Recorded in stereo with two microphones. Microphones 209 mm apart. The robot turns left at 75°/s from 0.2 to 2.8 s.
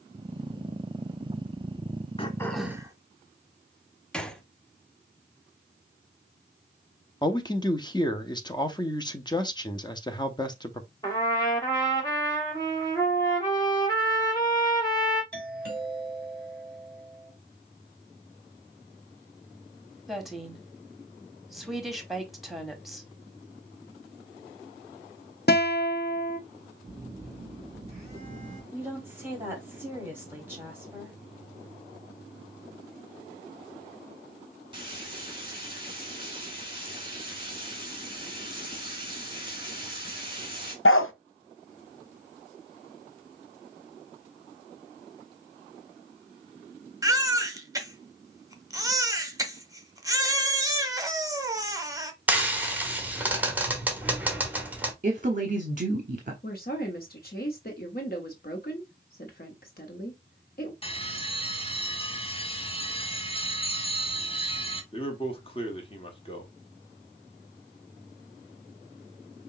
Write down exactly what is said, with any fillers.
All we can do here is to offer you suggestions as to how best to prepare. thirteen. Swedish baked turnips. You don't say that seriously, Jasper. If the ladies do eat up. We're sorry, Mister Chase, that your window was broken, said Frank steadily. It... They were both clear that he must go.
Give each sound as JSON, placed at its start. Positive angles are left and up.
{"t": 2.2, "sound": "throat clearing", "azimuth_deg": 30, "distance_m": 0.9}
{"t": 4.1, "sound": "a gunshot", "side_deg": 5, "distance_m": 0.7}
{"t": 7.2, "sound": "a man speaking", "side_deg": 20, "distance_m": 0.6}
{"t": 11.0, "sound": "a trumpet", "side_deg": 20, "distance_m": 1.7}
{"t": 15.3, "sound": "a doorbell", "side_deg": 5, "distance_m": 4.0}
{"t": 20.1, "sound": "a woman speaking", "side_deg": 0, "distance_m": 1.3}
{"t": 25.5, "sound": "a guitar", "side_deg": 50, "distance_m": 1.0}
{"t": 26.8, "sound": "a phone buzzing", "side_deg": -15, "distance_m": 3.0}
{"t": 28.7, "sound": "a woman speaking", "side_deg": -10, "distance_m": 2.5}
{"t": 34.7, "sound": "frying", "side_deg": -25, "distance_m": 2.0}
{"t": 40.9, "sound": "a dog barking", "side_deg": 80, "distance_m": 0.6}
{"t": 47.0, "sound": "a baby crying", "side_deg": -15, "distance_m": 0.9}
{"t": 52.3, "sound": "frying", "side_deg": -10, "distance_m": 1.2}
{"t": 55.0, "sound": "a woman speaking", "side_deg": -40, "distance_m": 1.1}
{"t": 56.4, "sound": "a woman speaking", "side_deg": 50, "distance_m": 1.0}
{"t": 60.8, "sound": "a bell", "side_deg": 25, "distance_m": 0.9}
{"t": 64.9, "sound": "a man speaking", "side_deg": 25, "distance_m": 1.3}